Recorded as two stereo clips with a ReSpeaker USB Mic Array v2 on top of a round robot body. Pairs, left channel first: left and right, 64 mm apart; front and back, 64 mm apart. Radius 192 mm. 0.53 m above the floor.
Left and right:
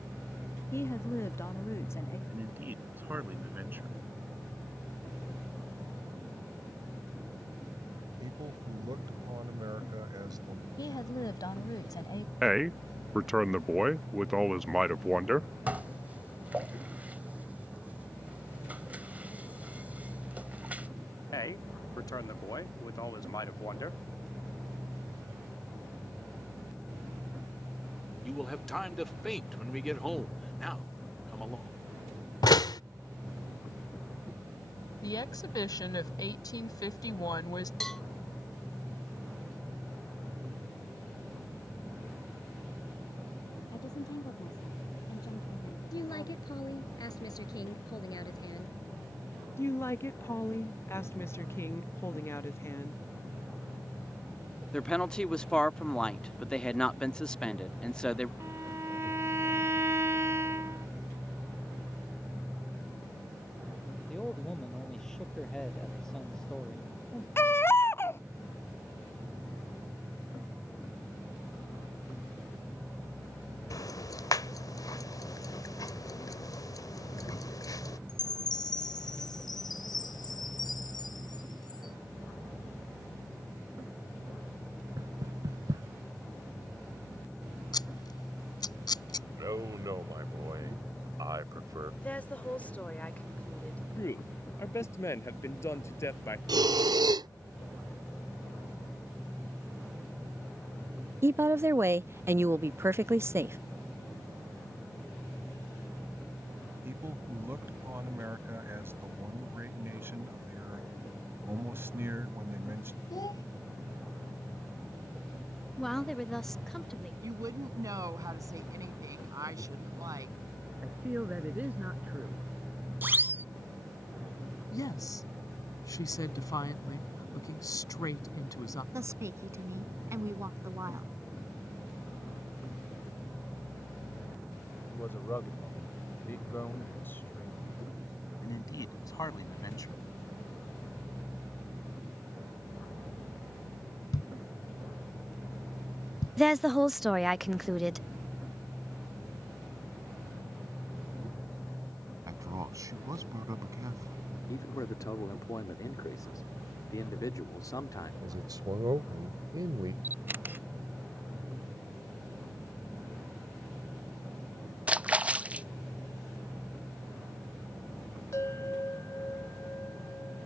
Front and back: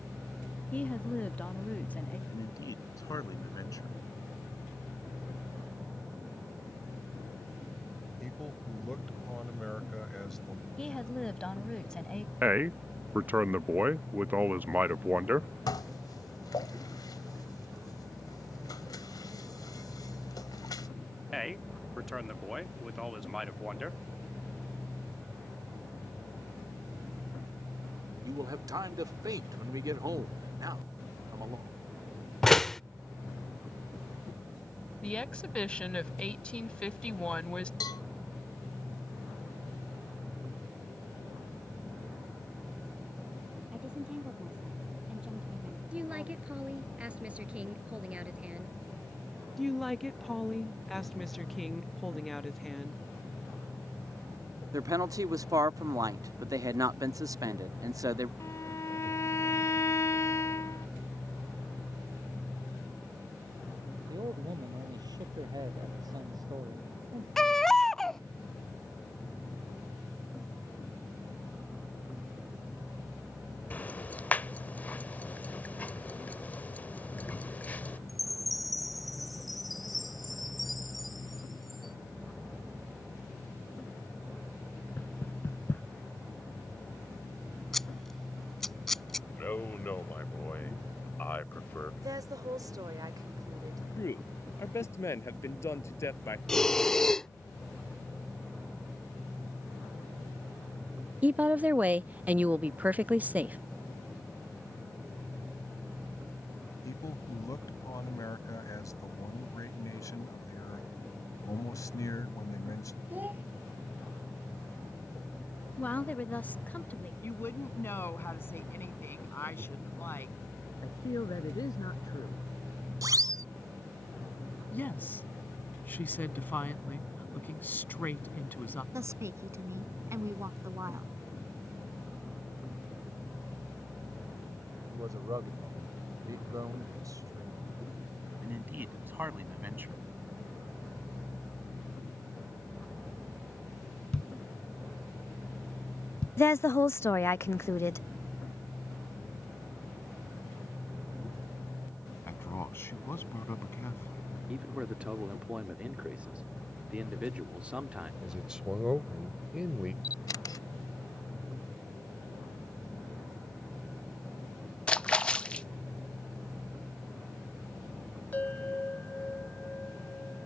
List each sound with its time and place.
0.7 s a woman speaking: 60° left
2.3 s a man speaking: 30° right
8.2 s a man speaking: 85° right
10.8 s a woman speaking: 75° left
12.4 s a man speaking: 170° right
15.7 s dishes clattering: 20° right
21.3 s a man speaking: 90° left
28.2 s a man speaking: 175° left
32.4 s a door slam: 80° left
35.0 s a woman speaking: 70° left
37.8 s a cowbell: 5° left
43.7 s a woman speaking: 105° left
45.9 s a woman speaking: 105° left
49.6 s a woman speaking: 85° left
54.7 s a woman speaking: 165° left
58.4 s a violin: 45° right
64.1 s a man speaking: 170° left
67.4 s a baby crying: 75° left
73.7 s ticking: 65° left
78.1 s a chime: 90° left
85.0 s knocking: 60° right
87.7 s scissors: 85° left
89.3 s a man speaking: 60° right
92.0 s a woman speaking: 160° left
94.0 s a man speaking: 45° left
96.5 s breathing: 85° right
101.2 s a woman speaking: 125° right
106.8 s a man speaking: 35° right
113.1 s a child speaking: 115° left
115.8 s a woman speaking: 15° left
117.2 s a woman speaking: 55° right
120.8 s a man speaking: 25° right
123.0 s a siren: 150° right
124.7 s a woman speaking: 60° left
128.9 s a woman speaking: 135° right
134.9 s a man speaking: 150° left
138.4 s a man speaking: 120° left
144.1 s a thud: 75° left
146.4 s a woman speaking: 5° right
152.3 s a man speaking: 55° right
154.5 s a man speaking: 110° left
158.2 s a man speaking: 105° right
160.0 s a camera shutter: 30° right
164.9 s a splash: 50° right
168.3 s a bell: 60° left